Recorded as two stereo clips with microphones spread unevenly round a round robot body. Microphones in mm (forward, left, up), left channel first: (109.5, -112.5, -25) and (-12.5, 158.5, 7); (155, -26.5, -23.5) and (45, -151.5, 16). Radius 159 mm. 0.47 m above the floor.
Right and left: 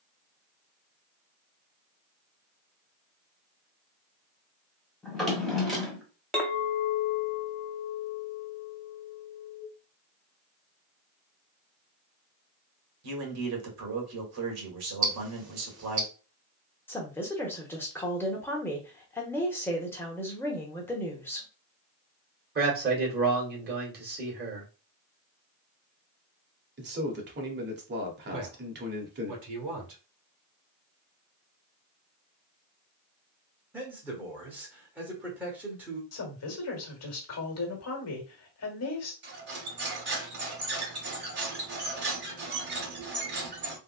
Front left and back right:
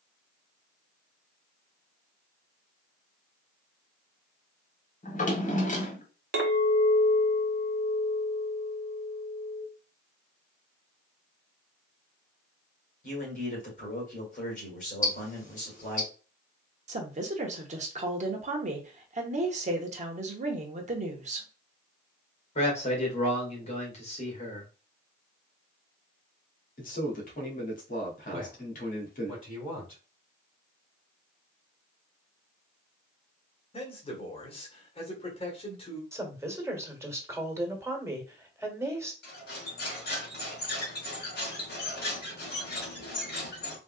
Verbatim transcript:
You indeed if the parochial clergy were so abundantly supplied. Some visitors have just called in upon me, and they say the town is ringing with the news. Perhaps I did wrong in going to see her. And so the twenty minutes law passed Well, into an infinity. What do you want? Hence divorce as a protection to. Some visitors have just called in upon me, and they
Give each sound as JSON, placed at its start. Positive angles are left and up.
{"t": 5.0, "sound": "a drawer", "azimuth_deg": 20, "distance_m": 1.3}
{"t": 6.3, "sound": "a clink", "azimuth_deg": -150, "distance_m": 0.7}
{"t": 13.0, "sound": "a man speaking", "azimuth_deg": 80, "distance_m": 1.7}
{"t": 15.0, "sound": "ticking", "azimuth_deg": 80, "distance_m": 2.5}
{"t": 16.9, "sound": "a woman speaking", "azimuth_deg": -130, "distance_m": 0.8}
{"t": 22.6, "sound": "a man speaking", "azimuth_deg": 60, "distance_m": 1.9}
{"t": 26.8, "sound": "a man speaking", "azimuth_deg": 60, "distance_m": 1.4}
{"t": 28.3, "sound": "a man speaking", "azimuth_deg": 100, "distance_m": 2.5}
{"t": 33.7, "sound": "a man speaking", "azimuth_deg": 25, "distance_m": 1.3}
{"t": 36.1, "sound": "a woman speaking", "azimuth_deg": -50, "distance_m": 1.4}
{"t": 39.2, "sound": "cutlery clinking", "azimuth_deg": 60, "distance_m": 1.7}